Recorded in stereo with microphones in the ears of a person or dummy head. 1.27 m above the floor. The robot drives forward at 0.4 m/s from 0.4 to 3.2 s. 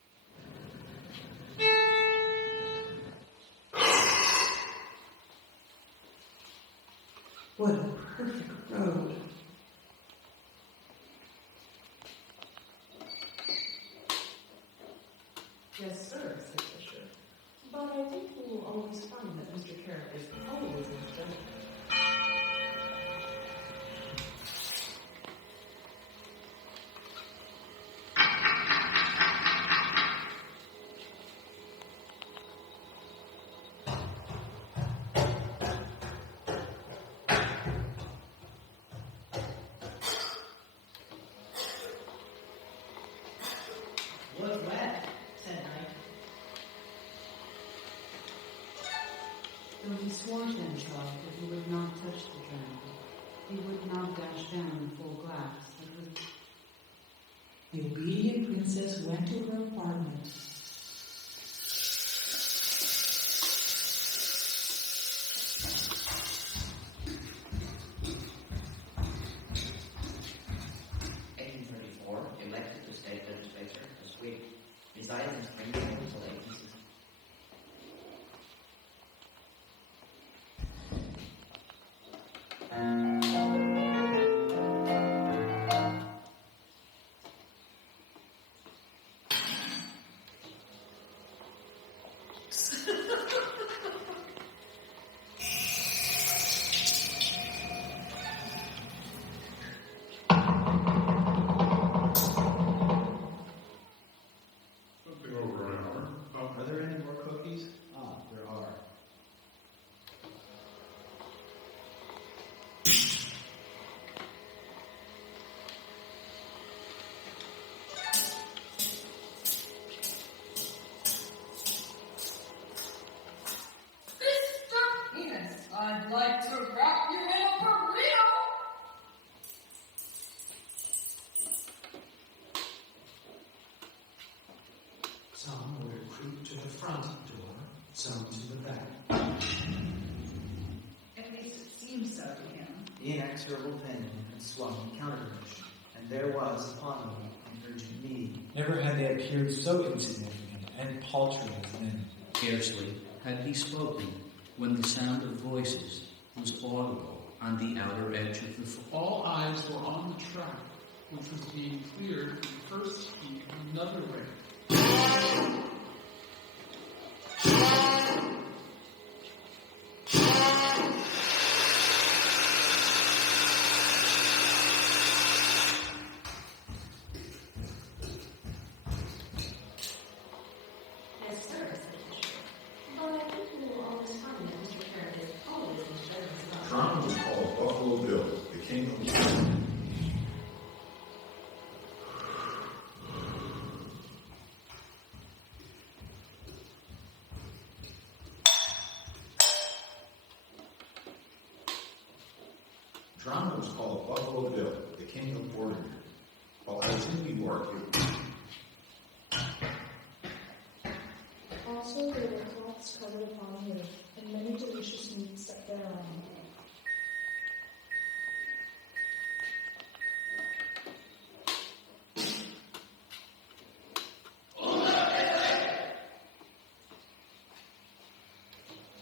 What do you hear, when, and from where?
1.6 s a violin: 30° right (ahead or behind), 0.8 m; by 2.8 s 20° right (ahead or behind), 1.0 m
3.7 s breathing: 10° right (ahead or behind), 0.5 m
7.6 s a woman speaking: 5° left (ahead or behind), 0.8 m
13.1 s a squeak: 40° left (ahead or behind), 0.8 m
15.8 s a woman speaking: 10° right (ahead or behind), 1.6 m
20.3 s a bell: 35° right (ahead or behind), 1.2 m
24.4 s tearing paper: 45° right (ahead or behind), 1.3 m
28.2 s ticking: 15° right (ahead or behind), 0.9 m
33.9 s running footsteps: centre (ahead or behind), 1.3 m; by 37.9 s 55° right (ahead or behind), 2 m
38.0 s running footsteps: 15° right (ahead or behind), 1.3 m; by 39.9 s 45° right (ahead or behind), 2.5 m
40.0 s a cough: 85° right, 1.7 m
44.3 s a man speaking: 45° right (ahead or behind), 1.5 m
49.8 s a woman speaking: 5° left (ahead or behind), 0.9 m
56.2 s tapping: 25° right (ahead or behind), 0.7 m
57.7 s a woman speaking: 25° right (ahead or behind), 0.7 m
60.2 s frying: 40° right (ahead or behind), 1.5 m
65.6 s footsteps: 25° left (ahead or behind), 1.6 m; by 71.1 s 45° right (ahead or behind), 3 m
71.4 s a man speaking: 60° right (ahead or behind), 1.3 m
75.7 s a thud: 15° left (ahead or behind), 0.9 m
80.6 s chewing: 15° left (ahead or behind), 1.0 m
82.7 s a piano: 65° right (ahead or behind), 1.9 m
89.3 s cutlery clinking: 25° right (ahead or behind), 0.6 m
92.5 s a giggle: 45° left (ahead or behind), 0.7 m
95.4 s a running tap: 70° right (ahead or behind), 1.5 m
100.3 s knocking: 25° right (ahead or behind), 0.9 m
102.1 s a dropped coin: 15° left (ahead or behind), 1.0 m
105.0 s a man speaking: 60° right (ahead or behind), 1.0 m
106.5 s a man speaking: 20° right (ahead or behind), 0.8 m
112.8 s a clunk: 65° right (ahead or behind), 1.0 m
118.1 s a dropped coin: 10° right (ahead or behind), 0.5 m
124.2 s a shout: 45° right (ahead or behind), 1.2 m
129.4 s keys jangling: 60° right (ahead or behind), 0.6 m
135.3 s a man speaking: 30° left (ahead or behind), 1.9 m
139.1 s a drawer: 65° right (ahead or behind), 1.3 m
141.2 s a woman speaking: 35° right (ahead or behind), 1.5 m
143.0 s a man speaking: 20° left (ahead or behind), 0.8 m
148.5 s a man speaking: 30° right (ahead or behind), 0.6 m
152.4 s a man speaking: 45° left (ahead or behind), 0.5 m
158.9 s a woman speaking: 65° right (ahead or behind), 0.9 m
164.7 s a drill: 30° right (ahead or behind), 1.6 m
170.9 s a hair dryer: 40° left (ahead or behind), 0.6 m
175.8 s footsteps: 45° right (ahead or behind), 1.9 m; by 179.5 s 35° right (ahead or behind), 2.0 m
179.8 s a camera shutter: 30° right (ahead or behind), 1.2 m
181.2 s a woman speaking: 80° right, 1.2 m
186.6 s a man speaking: 10° left (ahead or behind), 1.8 m
189.0 s a gunshot: 40° right (ahead or behind), 0.6 m
191.7 s breathing: 25° right (ahead or behind), 0.6 m
194.3 s footsteps: 25° left (ahead or behind), 1.6 m; by 199.3 s 55° right (ahead or behind), 3 m
198.4 s a doorbell: 10° left (ahead or behind), 0.7 m
203.2 s a man speaking: 40° right (ahead or behind), 1.2 m
206.8 s an alarm clock: 55° right (ahead or behind), 1.0 m
209.6 s footsteps: 15° right (ahead or behind), 1.4 m; by 212.5 s 10° left (ahead or behind), 2.5 m
211.7 s a woman speaking: 25° left (ahead or behind), 0.5 m
216.8 s a microwave: 55° right (ahead or behind), 0.6 m
222.2 s a snare drum: 40° right (ahead or behind), 1.8 m
224.5 s a shout: 80° right, 1.9 m